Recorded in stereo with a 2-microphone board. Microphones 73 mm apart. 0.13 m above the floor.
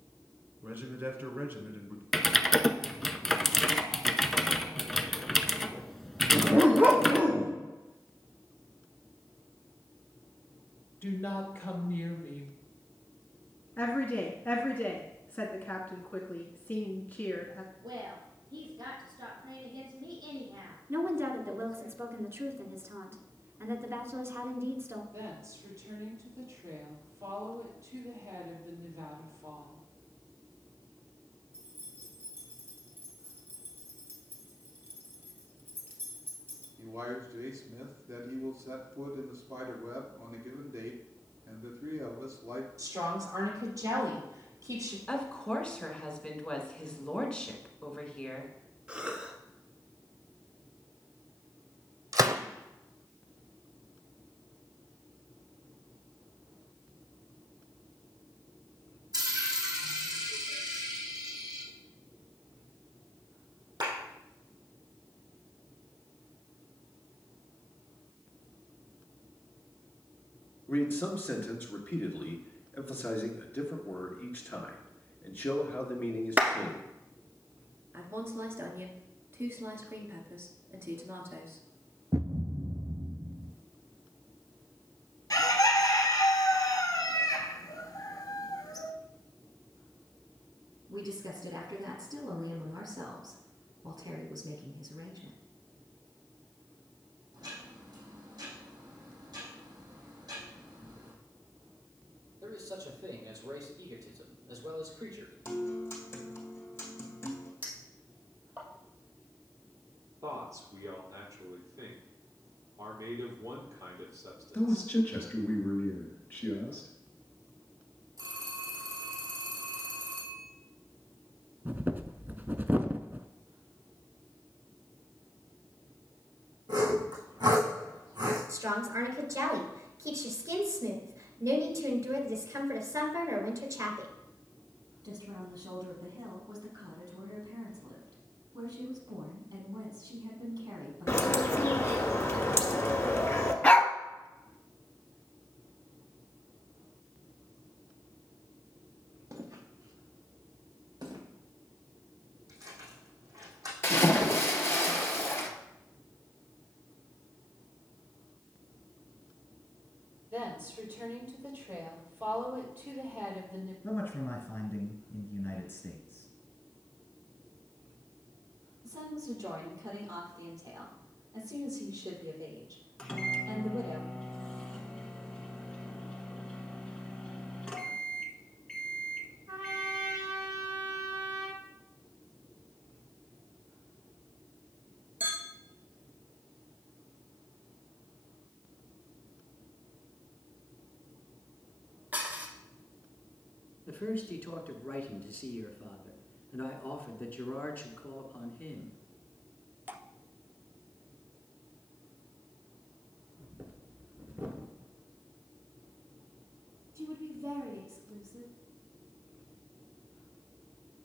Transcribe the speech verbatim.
Regiment after regiment, it would... Do not come near me. Every day, every day, said the captain quickly, seeming cheered. Well, he's got to stop playing against me anyhow. No one doubted that Wilkes had spoken the truth in his taunt, and that the bachelors had indeed stolen. Thence, returning to the trail, follow it to the head of the Nevada Fall. He wires J. Smith that he will set foot in the spider web on a given date, and the three of us like Strong's arnica jelly. Keeps she Of course her husband was his lordship over here. Read some sentence repeatedly, emphasizing a different word each time, and show how the meaning is changed. Add one sliced onion, two sliced green peppers, and two tomatoes. We discussed it after that, still only among ourselves, while Terry was making his arrangement. There is such a thing as race egotism, as well as creature. Thoughts we all naturally think are made of one kind of substance. Tell us Chichester we were near, she asked. Strong's arnica jelly keeps your skin smooth. No need to endure the discomfort of sunburn or winter chapping. Just around the shoulder of the hill was the cottage where her parents lived, where she was born and whence she had been carried by Thence, returning to the trail, follow it to the head of the... Not much for my finding in the United States. The son was rejoined, cutting off the entail, as soon as he should be of age, and the widow... At first he talked of writing to see your father, and I offered that Gerard should call upon him. She would be very exclusive.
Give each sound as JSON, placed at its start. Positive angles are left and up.
{"t": 0.6, "sound": "a man speaking", "side_deg": -30, "distance_m": 1.5}
{"t": 2.1, "sound": "typing on a keyboard", "side_deg": 5, "distance_m": 0.5}
{"t": 6.3, "sound": "a dog barking", "side_deg": -25, "distance_m": 1.6}
{"t": 11.0, "sound": "a woman speaking", "side_deg": 35, "distance_m": 1.8}
{"t": 13.8, "sound": "a woman speaking", "side_deg": 25, "distance_m": 1.2}
{"t": 17.8, "sound": "a woman speaking", "side_deg": -70, "distance_m": 4.0}
{"t": 20.9, "sound": "a woman speaking", "side_deg": -40, "distance_m": 1.4}
{"t": 25.1, "sound": "a woman speaking", "side_deg": -45, "distance_m": 3.5}
{"t": 31.5, "sound": "keys jangling", "side_deg": -30, "distance_m": 2.0}
{"t": 36.8, "sound": "a man speaking", "side_deg": -45, "distance_m": 2.5}
{"t": 42.8, "sound": "a woman speaking", "side_deg": -50, "distance_m": 3.5}
{"t": 45.1, "sound": "a woman speaking", "side_deg": 15, "distance_m": 1.3}
{"t": 48.9, "sound": "a cough", "side_deg": -15, "distance_m": 1.3}
{"t": 52.1, "sound": "a gunshot", "side_deg": -60, "distance_m": 0.8}
{"t": 59.1, "sound": "a dropped coin", "side_deg": -65, "distance_m": 2.5}
{"t": 63.8, "sound": "a clap", "side_deg": -75, "distance_m": 4.5}
{"t": 70.7, "sound": "a man speaking", "side_deg": 25, "distance_m": 1.7}
{"t": 76.4, "sound": "a clap", "side_deg": -25, "distance_m": 1.5}
{"t": 77.9, "sound": "a woman speaking", "side_deg": -35, "distance_m": 1.8}
{"t": 82.1, "sound": "a thud", "side_deg": -55, "distance_m": 0.5}
{"t": 85.3, "sound": "a bird", "side_deg": 60, "distance_m": 0.8}
{"t": 90.9, "sound": "a woman speaking", "side_deg": -60, "distance_m": 3.0}
{"t": 97.3, "sound": "ticking", "side_deg": -70, "distance_m": 4.5}
{"t": 102.4, "sound": "a man speaking", "side_deg": -60, "distance_m": 3.5}
{"t": 105.5, "sound": "a guitar", "side_deg": 40, "distance_m": 1.9}
{"t": 107.6, "sound": "a clink", "side_deg": -25, "distance_m": 2.5}
{"t": 110.2, "sound": "a man speaking", "side_deg": -50, "distance_m": 3.0}
{"t": 114.5, "sound": "a man speaking", "side_deg": 25, "distance_m": 2.5}
{"t": 118.2, "sound": "a phone ringing", "side_deg": -55, "distance_m": 2.5}
{"t": 121.7, "sound": "breathing", "side_deg": -30, "distance_m": 0.5}
{"t": 126.7, "sound": "sawing", "side_deg": -75, "distance_m": 5.0}
{"t": 128.5, "sound": "a woman speaking", "side_deg": -45, "distance_m": 1.9}
{"t": 135.0, "sound": "a woman speaking", "side_deg": -65, "distance_m": 4.0}
{"t": 141.1, "sound": "a bird", "side_deg": 40, "distance_m": 1.1}
{"t": 143.6, "sound": "a dog barking", "side_deg": 25, "distance_m": 0.9}
{"t": 149.3, "sound": "footsteps", "side_deg": -50, "distance_m": 2.0}
{"t": 152.5, "sound": "keys jangling", "side_deg": -55, "distance_m": 4.0}
{"t": 153.8, "sound": "a splash", "side_deg": 35, "distance_m": 1.6}
{"t": 160.3, "sound": "a woman speaking", "side_deg": -30, "distance_m": 3.0}
{"t": 163.8, "sound": "a man speaking", "side_deg": 30, "distance_m": 1.8}
{"t": 168.8, "sound": "a woman speaking", "side_deg": -55, "distance_m": 3.5}
{"t": 173.0, "sound": "a microwave", "side_deg": 10, "distance_m": 1.2}
{"t": 179.5, "sound": "a trumpet", "side_deg": -65, "distance_m": 3.5}
{"t": 185.2, "sound": "a clink", "side_deg": -30, "distance_m": 2.0}
{"t": 192.1, "sound": "dishes clattering", "side_deg": -25, "distance_m": 1.2}
{"t": 193.9, "sound": "a man speaking", "side_deg": 25, "distance_m": 1.2}
{"t": 199.9, "sound": "dripping", "side_deg": -30, "distance_m": 0.6}
{"t": 203.2, "sound": "breathing", "side_deg": -30, "distance_m": 1.4}
{"t": 206.9, "sound": "a woman speaking", "side_deg": -40, "distance_m": 4.0}